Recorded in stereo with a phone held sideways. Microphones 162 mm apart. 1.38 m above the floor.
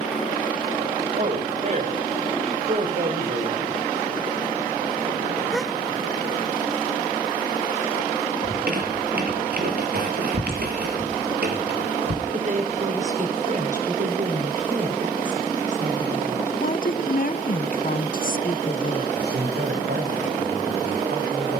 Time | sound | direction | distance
1.1 | a man speaking | 50° right (ahead or behind) | 7 m
5.5 | a gasp | centre (ahead or behind) | 0.8 m
8.4 | a squeak | 70° right (ahead or behind) | 6 m
12.3 | a woman speaking | 50° right (ahead or behind) | 6 m
16.6 | a woman speaking | 60° left (ahead or behind) | 1.0 m
19.2 | a man speaking | 90° right | 6 m